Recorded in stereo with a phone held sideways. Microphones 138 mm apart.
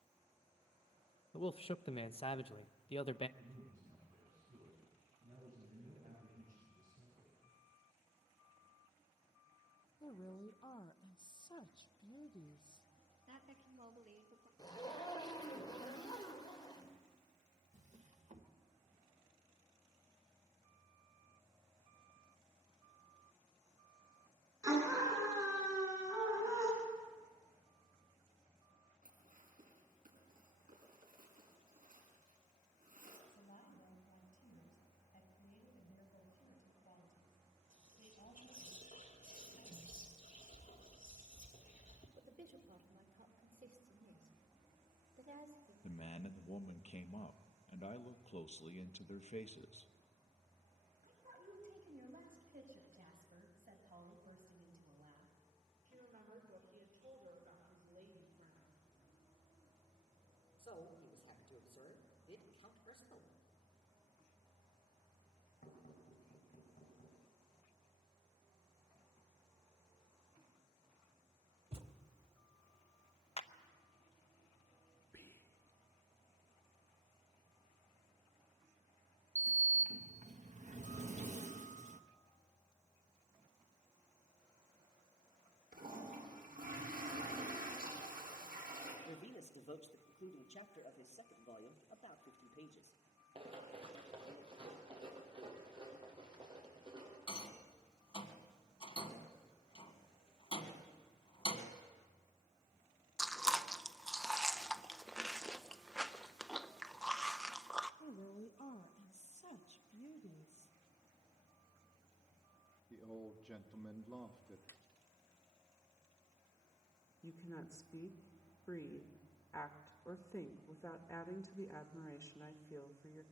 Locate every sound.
1.3 s a man speaking: 45° left (ahead or behind), 0.6 m
3.4 s a man speaking: 65° right (ahead or behind), 8.5 m
10.0 s a woman speaking: 35° left (ahead or behind), 0.6 m
13.3 s a woman speaking: 65° right (ahead or behind), 1.8 m
14.6 s a zipper: 30° left (ahead or behind), 3 m
17.7 s a drawer: 65° right (ahead or behind), 1.5 m
24.6 s a scream: 25° right (ahead or behind), 9.5 m
29.0 s dishes clattering: 85° right, 6 m
33.3 s a woman speaking: 75° left (ahead or behind), 4.5 m
37.7 s whispering: 85° left, 1.8 m
42.2 s a woman speaking: 75° right (ahead or behind), 3 m
45.8 s a man speaking: 55° left (ahead or behind), 0.9 m
51.0 s a woman speaking: 85° right, 6 m
55.9 s a woman speaking: 80° right, 3.5 m
60.6 s a man speaking: 40° left (ahead or behind), 3.5 m
65.6 s knocking: 75° left (ahead or behind), 5 m
71.7 s a thud: 45° right (ahead or behind), 1.9 m
73.4 s a clap: 50° left (ahead or behind), 0.7 m
75.1 s whispering: 15° left (ahead or behind), 0.5 m
79.3 s a sliding door: 60° right (ahead or behind), 0.9 m
85.7 s a toilet flushing: 85° right, 8 m
89.1 s a man speaking: 55° left (ahead or behind), 1.1 m
93.3 s running footsteps: 40° right (ahead or behind), 4.5 m; by 97.2 s 35° right (ahead or behind), 7 m
97.3 s a rattle: 40° left (ahead or behind), 1.9 m
103.2 s chewing: 5° left (ahead or behind), 0.5 m
108.0 s a woman speaking: 55° left (ahead or behind), 1.2 m
112.9 s a man speaking: 5° right (ahead or behind), 0.9 m
114.7 s a snare drum: 15° left (ahead or behind), 0.8 m
117.2 s a woman speaking: 20° left (ahead or behind), 1.0 m